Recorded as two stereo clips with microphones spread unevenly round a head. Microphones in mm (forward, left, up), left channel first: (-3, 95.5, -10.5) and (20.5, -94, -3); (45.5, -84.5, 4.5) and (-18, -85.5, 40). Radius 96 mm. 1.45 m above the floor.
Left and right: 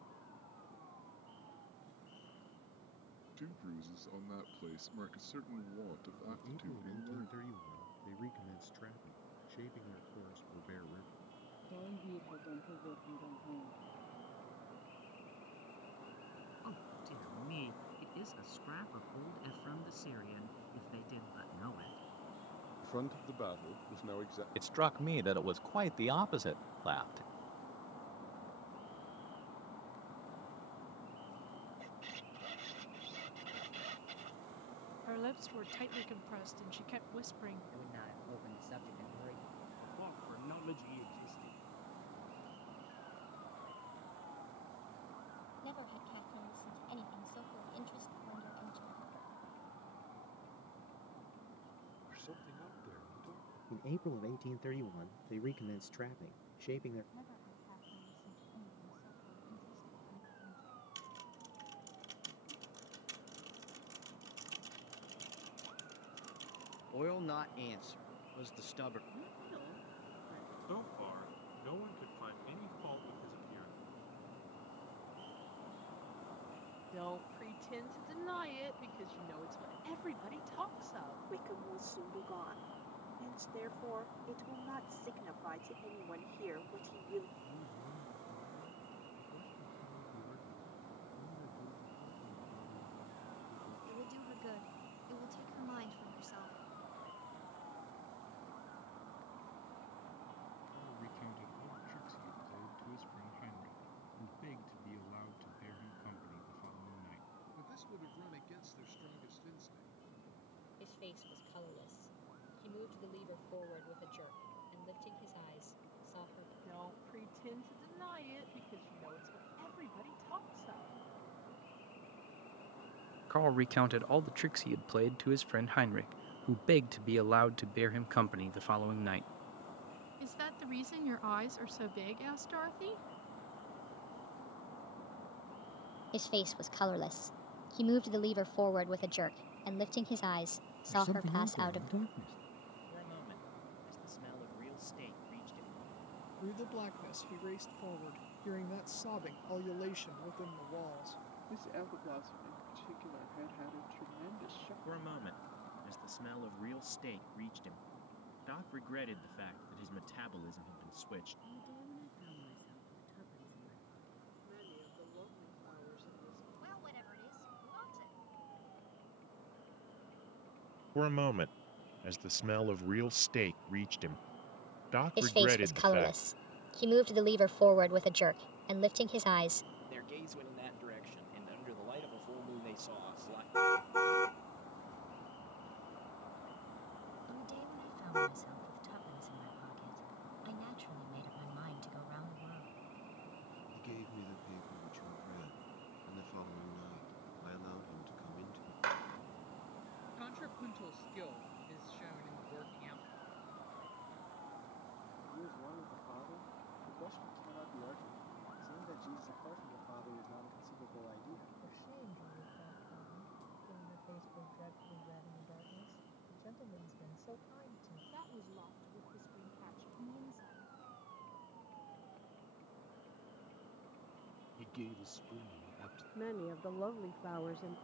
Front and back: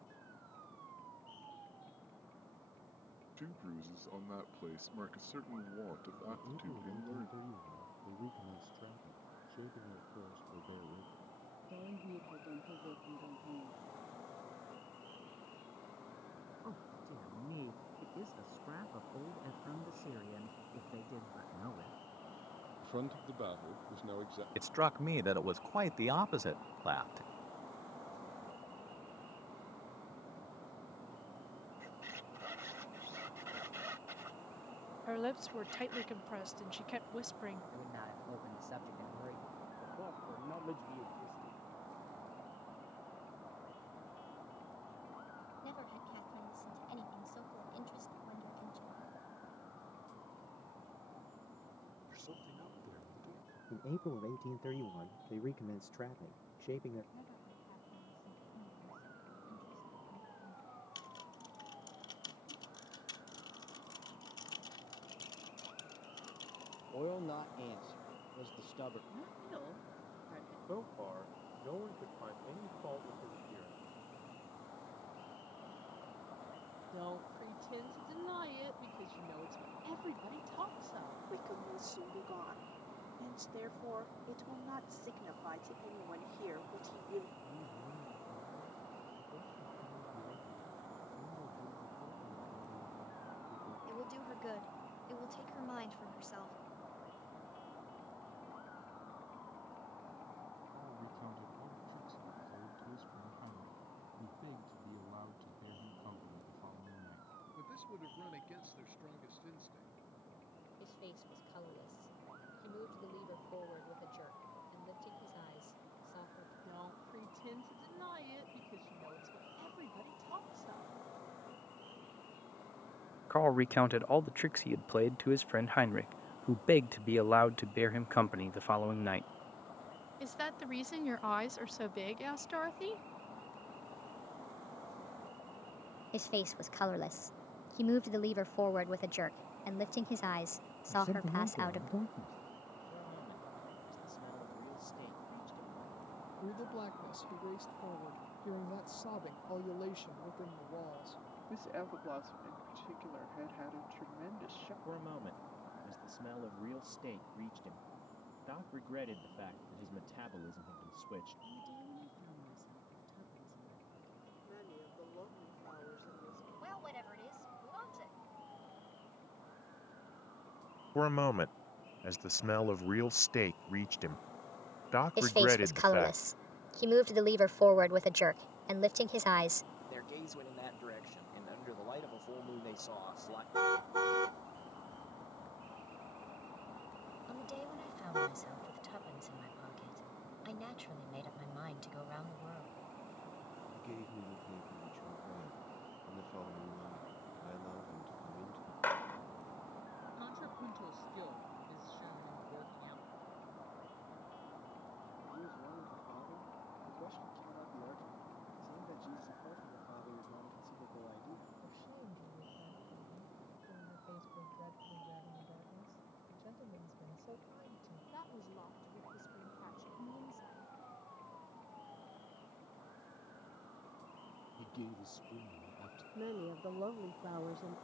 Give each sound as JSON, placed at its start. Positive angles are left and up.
{"t": 3.4, "sound": "a man speaking", "azimuth_deg": -120}
{"t": 6.3, "sound": "a man speaking", "azimuth_deg": 135}
{"t": 11.7, "sound": "a woman speaking", "azimuth_deg": 160}
{"t": 16.6, "sound": "a man speaking", "azimuth_deg": 110}
{"t": 22.8, "sound": "a man speaking", "azimuth_deg": 170}
{"t": 24.6, "sound": "a man speaking", "azimuth_deg": -155}
{"t": 31.8, "sound": "a squeak", "azimuth_deg": -140}
{"t": 35.1, "sound": "a woman speaking", "azimuth_deg": -95}
{"t": 37.7, "sound": "a man speaking", "azimuth_deg": -130}
{"t": 39.8, "sound": "a man speaking", "azimuth_deg": 100}
{"t": 45.6, "sound": "a woman speaking", "azimuth_deg": 30}
{"t": 52.1, "sound": "a man speaking", "azimuth_deg": -165}
{"t": 53.7, "sound": "a man speaking", "azimuth_deg": 55}
{"t": 57.1, "sound": "a woman speaking", "azimuth_deg": 25}
{"t": 61.0, "sound": "typing on a keyboard", "azimuth_deg": -10}
{"t": 66.9, "sound": "a man speaking", "azimuth_deg": 65}
{"t": 69.1, "sound": "a woman speaking", "azimuth_deg": -110}
{"t": 70.7, "sound": "a man speaking", "azimuth_deg": 105}
{"t": 76.9, "sound": "a woman speaking", "azimuth_deg": -170}
{"t": 81.3, "sound": "a woman speaking", "azimuth_deg": -160}
{"t": 87.4, "sound": "a man speaking", "azimuth_deg": 120}
{"t": 93.9, "sound": "a woman speaking", "azimuth_deg": -80}
{"t": 100.7, "sound": "a man speaking", "azimuth_deg": 145}
{"t": 107.6, "sound": "a man speaking", "azimuth_deg": -115}
{"t": 110.8, "sound": "a woman speaking", "azimuth_deg": 40}
{"t": 116.7, "sound": "a woman speaking", "azimuth_deg": -160}
{"t": 123.3, "sound": "a man speaking", "azimuth_deg": -65}
{"t": 130.2, "sound": "a woman speaking", "azimuth_deg": -90}
{"t": 136.1, "sound": "a woman speaking", "azimuth_deg": 30}
{"t": 140.9, "sound": "a man speaking", "azimuth_deg": 70}
{"t": 142.9, "sound": "a man speaking", "azimuth_deg": 45}
{"t": 146.4, "sound": "a woman speaking", "azimuth_deg": 45}
{"t": 151.5, "sound": "a woman speaking", "azimuth_deg": -125}
{"t": 154.8, "sound": "a man speaking", "azimuth_deg": 130}
{"t": 161.4, "sound": "a woman speaking", "azimuth_deg": 180}
{"t": 164.4, "sound": "a woman speaking", "azimuth_deg": -50}
{"t": 166.6, "sound": "a woman speaking", "azimuth_deg": -105}
{"t": 170.9, "sound": "a man speaking", "azimuth_deg": -30}
{"t": 175.2, "sound": "a woman speaking", "azimuth_deg": -150}
{"t": 179.9, "sound": "a man speaking", "azimuth_deg": -30}
{"t": 183.5, "sound": "a car horn", "azimuth_deg": 175}
{"t": 187.3, "sound": "a woman speaking", "azimuth_deg": -100}
{"t": 193.7, "sound": "a man speaking", "azimuth_deg": 85}
{"t": 198.8, "sound": "a gunshot", "azimuth_deg": -70}
{"t": 200.2, "sound": "a woman speaking", "azimuth_deg": -175}
{"t": 205.2, "sound": "a man speaking", "azimuth_deg": 25}
{"t": 211.6, "sound": "a woman speaking", "azimuth_deg": 175}
{"t": 218.1, "sound": "a woman speaking", "azimuth_deg": -20}
{"t": 224.6, "sound": "a man speaking", "azimuth_deg": 5}
{"t": 226.2, "sound": "a woman speaking", "azimuth_deg": 180}